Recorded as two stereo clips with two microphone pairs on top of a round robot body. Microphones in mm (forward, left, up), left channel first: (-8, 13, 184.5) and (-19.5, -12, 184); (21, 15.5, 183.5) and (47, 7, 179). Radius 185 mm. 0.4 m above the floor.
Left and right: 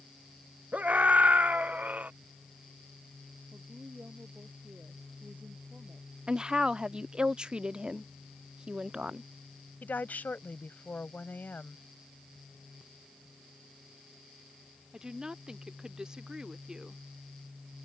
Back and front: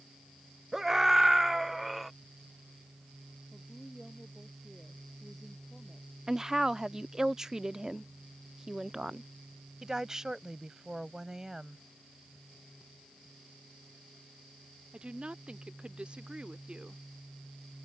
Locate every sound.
0.7 s a scream: 90° right; by 2.1 s 100° right
3.5 s a woman speaking: 105° right
6.3 s a woman speaking: 70° right
9.8 s a woman speaking: 50° left
14.9 s a woman speaking: 55° right